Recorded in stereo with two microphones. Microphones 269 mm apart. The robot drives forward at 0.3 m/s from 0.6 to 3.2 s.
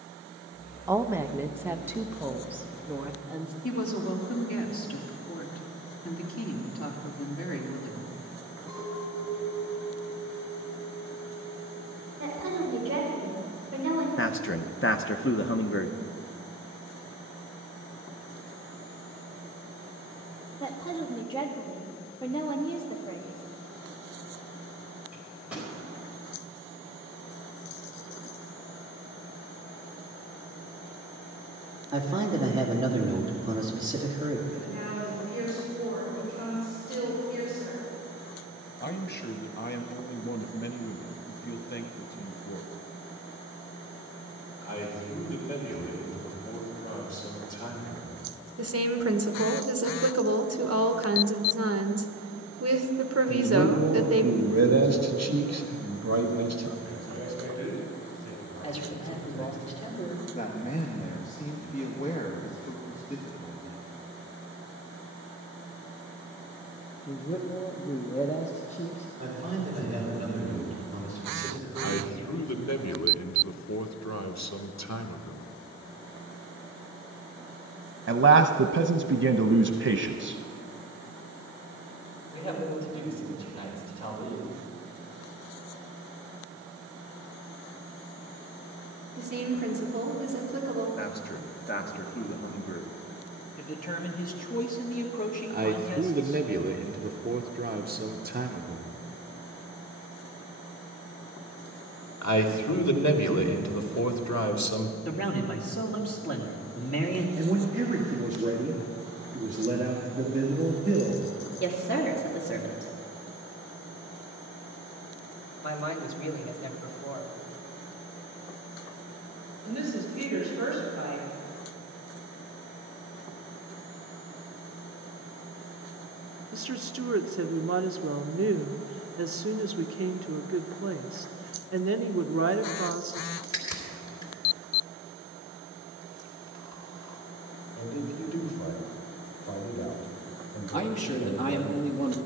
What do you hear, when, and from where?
0.9 s a woman speaking: 10° right (ahead or behind), 0.7 m; by 3.5 s 5° right (ahead or behind), 1.4 m
3.6 s a woman speaking: 55° left (ahead or behind), 2.5 m
8.7 s a clink: 15° right (ahead or behind), 3.5 m
12.2 s a woman speaking: 45° right (ahead or behind), 3 m
14.2 s a man speaking: 45° left (ahead or behind), 0.6 m
20.6 s a woman speaking: 15° left (ahead or behind), 1.8 m
25.1 s a microwave: 5° right (ahead or behind), 4.5 m
31.9 s a man speaking: 15° right (ahead or behind), 2 m
34.5 s a woman speaking: 35° right (ahead or behind), 4.5 m
38.8 s a man speaking: 35° left (ahead or behind), 0.9 m
44.6 s a man speaking: 30° left (ahead or behind), 4.5 m
48.6 s a woman speaking: 60° right (ahead or behind), 1.0 m
53.3 s a man speaking: 65° right (ahead or behind), 1.6 m
56.9 s a man speaking: 60° right (ahead or behind), 4 m
58.6 s a man speaking: 25° left (ahead or behind), 3 m
60.3 s a man speaking: 25° left (ahead or behind), 1.1 m
67.1 s a man speaking: 25° left (ahead or behind), 0.9 m
69.2 s a man speaking: 25° right (ahead or behind), 5.5 m
71.8 s a man speaking: 70° left (ahead or behind), 0.9 m
78.1 s a man speaking: 60° right (ahead or behind), 0.6 m
82.3 s a man speaking: 20° left (ahead or behind), 4 m
89.2 s a woman speaking: 35° right (ahead or behind), 2 m
91.0 s a man speaking: 35° left (ahead or behind), 1.2 m
93.6 s a man speaking: 30° left (ahead or behind), 1.6 m
95.5 s a man speaking: 35° right (ahead or behind), 0.7 m
102.2 s a man speaking: 75° left (ahead or behind), 1.4 m
105.0 s a man speaking: 55° left (ahead or behind), 2.5 m
107.4 s a man speaking: 25° right (ahead or behind), 1.4 m
111.6 s a woman speaking: 35° left (ahead or behind), 2.5 m
115.6 s a man speaking: 85° left, 1.1 m
119.6 s a woman speaking: 70° right (ahead or behind), 4.5 m
126.5 s a woman speaking: 50° right (ahead or behind), 0.7 m
133.4 s a crack: 80° left, 2 m
137.8 s a man speaking: 75° left (ahead or behind), 2.5 m
140.7 s a man speaking: 25° left (ahead or behind), 1.5 m